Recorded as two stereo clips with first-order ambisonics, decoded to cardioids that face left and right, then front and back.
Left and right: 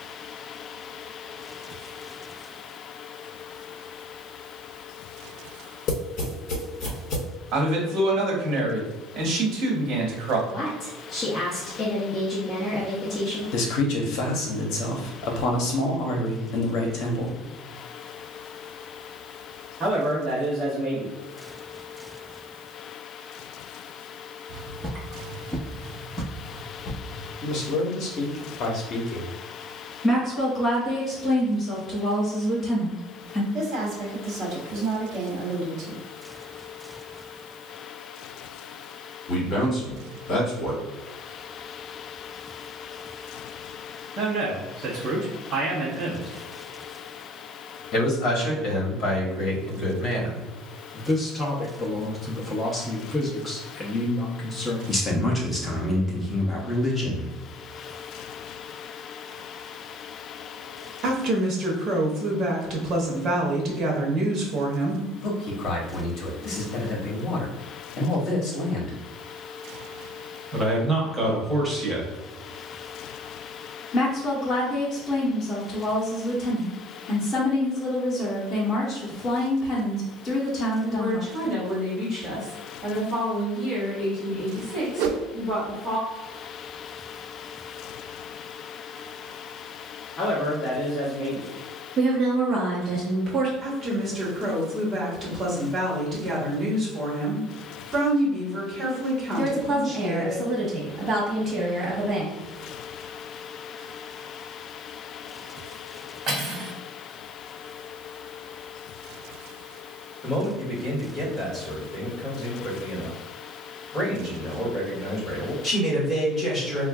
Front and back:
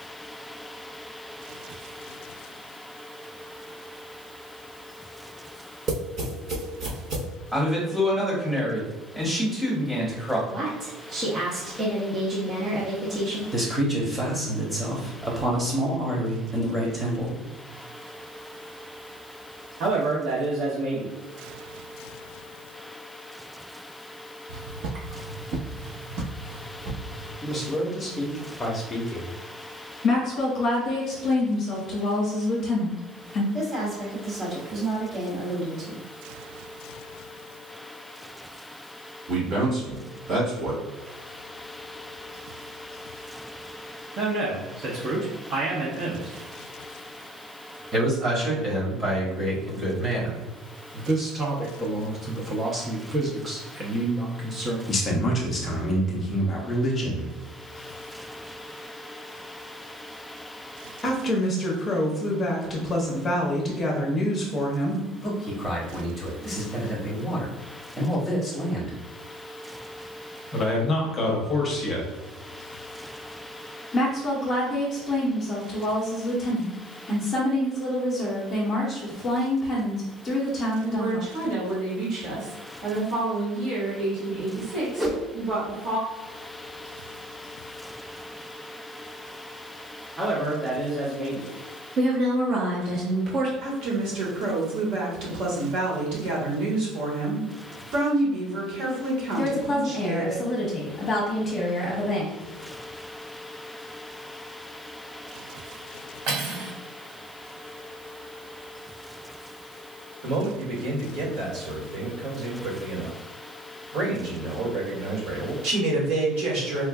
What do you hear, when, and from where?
5.9 s tapping: 130° left, 1.7 m
7.5 s a man speaking: 100° right, 1.3 m
10.5 s a woman speaking: 150° left, 0.7 m
13.5 s a man speaking: 95° left, 0.9 m
19.8 s a man speaking: 170° right, 0.8 m
24.5 s footsteps: 155° right, 1.0 m; by 27.3 s 140° left, 1.7 m
27.4 s a man speaking: 70° left, 0.8 m
30.0 s a woman speaking: 20° left, 1.2 m
33.5 s a woman speaking: 115° right, 1.3 m
39.3 s a man speaking: 140° left, 1.9 m
44.2 s a man speaking: 140° right, 0.7 m
47.9 s a man speaking: 115° left, 1.2 m
50.9 s a man speaking: 145° left, 0.6 m
54.9 s a man speaking: 35° left, 0.6 m
61.0 s a woman speaking: 70° right, 0.8 m
65.2 s a man speaking: 90° left, 1.0 m
70.5 s a man speaking: 25° right, 0.9 m
73.9 s a woman speaking: 50° left, 0.8 m
80.8 s a woman speaking: 150° right, 1.4 m
85.0 s a whoosh: 100° right, 0.7 m
90.2 s a man speaking: 105° left, 0.9 m
92.0 s a woman speaking: 145° right, 0.9 m
93.6 s a woman speaking: 155° right, 1.3 m
99.4 s a woman speaking: 40° right, 1.0 m
106.3 s cutlery clinking: 155° right, 1.3 m
110.2 s a man speaking: 175° right, 1.8 m
115.6 s a man speaking: 175° left, 1.8 m